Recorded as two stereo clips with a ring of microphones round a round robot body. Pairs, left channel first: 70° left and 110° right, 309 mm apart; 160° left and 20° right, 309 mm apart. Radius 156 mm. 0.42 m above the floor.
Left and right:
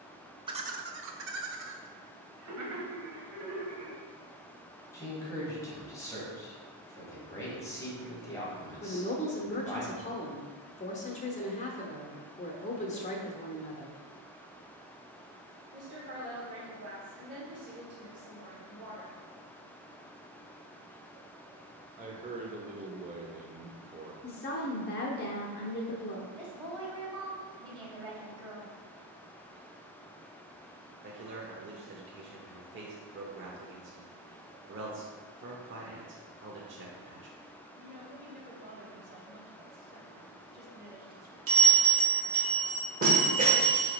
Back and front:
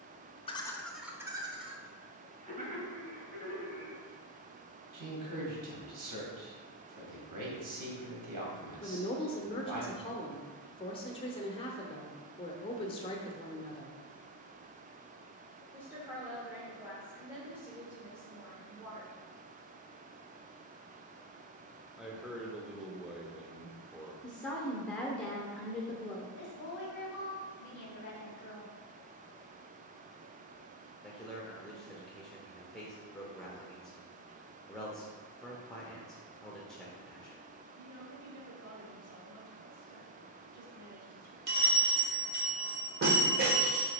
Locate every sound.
0.5 s laughter: 160° right, 0.8 m; by 4.0 s 80° right, 3 m
4.9 s a man speaking: 10° right, 2.5 m
8.8 s a woman speaking: 105° left, 0.9 m
15.7 s a woman speaking: 100° right, 1.4 m
22.0 s a man speaking: 110° right, 0.8 m
24.2 s a woman speaking: 75° left, 0.9 m
26.3 s a woman speaking: straight behind, 1.7 m
31.0 s a man speaking: 115° right, 0.9 m
37.8 s a woman speaking: 55° right, 2 m
41.5 s a bell: 60° right, 1.9 m